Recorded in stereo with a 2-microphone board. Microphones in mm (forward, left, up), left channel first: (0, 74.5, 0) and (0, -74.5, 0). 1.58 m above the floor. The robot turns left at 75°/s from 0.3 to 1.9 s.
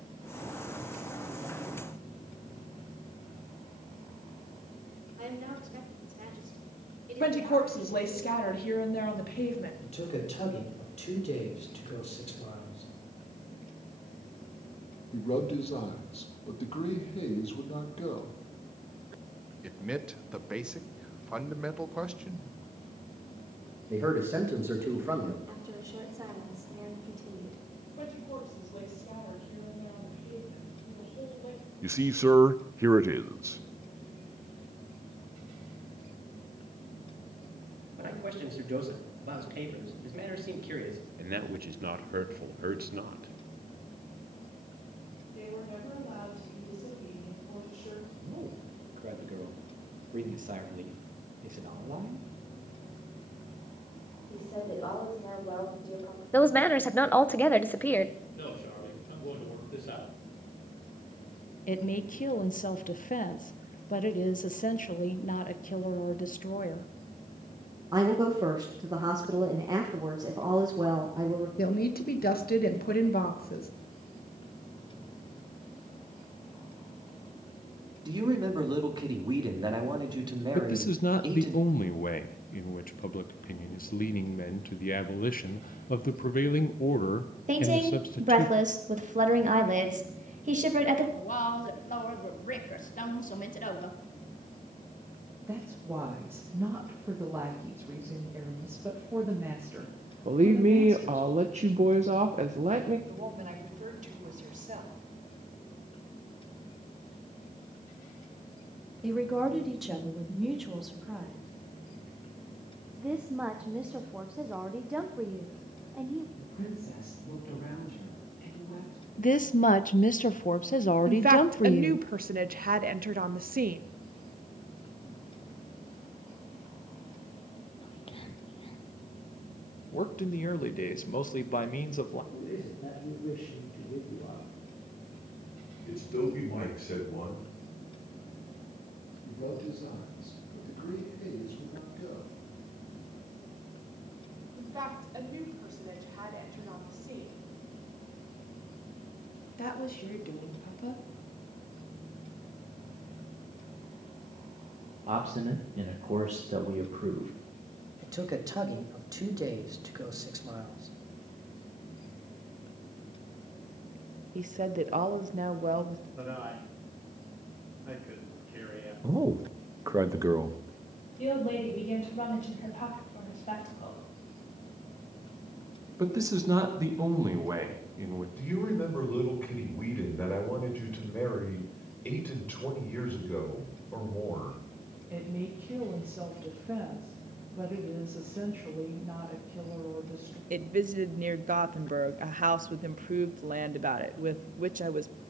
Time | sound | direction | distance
5.2 | a woman speaking | 55° right (ahead or behind) | 6 m
7.2 | a woman speaking | 80° left | 3 m
9.8 | a man speaking | 45° left (ahead or behind) | 6 m
15.1 | a man speaking | 40° left (ahead or behind) | 3 m
19.6 | a man speaking | 5° right (ahead or behind) | 1.1 m
23.9 | a man speaking | 15° right (ahead or behind) | 2.5 m
25.5 | a woman speaking | 20° right (ahead or behind) | 5 m
28.0 | a woman speaking | 50° left (ahead or behind) | 8 m
31.8 | a man speaking | 15° right (ahead or behind) | 0.6 m
38.0 | a man speaking | 85° right | 4.5 m
41.2 | a man speaking | 80° right | 1.2 m
45.4 | a woman speaking | 50° left (ahead or behind) | 6 m
48.2 | a man speaking | 60° right (ahead or behind) | 2.5 m
54.3 | a woman speaking | 35° left (ahead or behind) | 7.5 m
56.3 | a woman speaking | 10° left (ahead or behind) | 1.1 m
58.4 | a man speaking | 90° left | 5.5 m
61.7 | a woman speaking | 60° left (ahead or behind) | 1.2 m
67.9 | a woman speaking | 25° right (ahead or behind) | 1.8 m
71.6 | a woman speaking | 75° left (ahead or behind) | 2 m
78.0 | a man speaking | 30° right (ahead or behind) | 3 m
80.5 | a man speaking | 65° left (ahead or behind) | 0.9 m
87.5 | a woman speaking | 55° right (ahead or behind) | 2.5 m
91.2 | a woman speaking | 55° left (ahead or behind) | 1.9 m
95.5 | a woman speaking | 15° right (ahead or behind) | 2.5 m
100.2 | a woman speaking | 45° right (ahead or behind) | 1.1 m
103.1 | a woman speaking | 55° right (ahead or behind) | 7 m
109.0 | a woman speaking | centre (ahead or behind) | 3 m
113.0 | a woman speaking | 5° right (ahead or behind) | 1.3 m
116.4 | a woman speaking | 75° left (ahead or behind) | 10 m
119.2 | a woman speaking | 60° left (ahead or behind) | 0.9 m
121.1 | a woman speaking | 70° right (ahead or behind) | 0.6 m
127.8 | whispering | 35° left (ahead or behind) | 0.6 m
129.9 | a man speaking | 60° left (ahead or behind) | 1.3 m
132.3 | a man speaking | 65° left (ahead or behind) | 4 m
135.8 | a man speaking | 75° left (ahead or behind) | 9 m
139.2 | a man speaking | 85° left | 9.5 m
144.6 | a woman speaking | 25° right (ahead or behind) | 4.5 m
149.6 | a woman speaking | 65° left (ahead or behind) | 2.5 m
155.1 | a man speaking | 45° right (ahead or behind) | 1.8 m
158.0 | a man speaking | 20° right (ahead or behind) | 2.5 m
164.3 | a woman speaking | 55° right (ahead or behind) | 1.2 m
166.2 | a man speaking | 10° right (ahead or behind) | 5.5 m
169.0 | a man speaking | 20° right (ahead or behind) | 1.3 m
171.2 | a woman speaking | 50° left (ahead or behind) | 8 m
176.0 | a man speaking | 20° right (ahead or behind) | 2.5 m
178.4 | a man speaking | 15° left (ahead or behind) | 7.5 m
185.1 | a woman speaking | 15° right (ahead or behind) | 2.5 m
190.5 | a woman speaking | 60° right (ahead or behind) | 0.6 m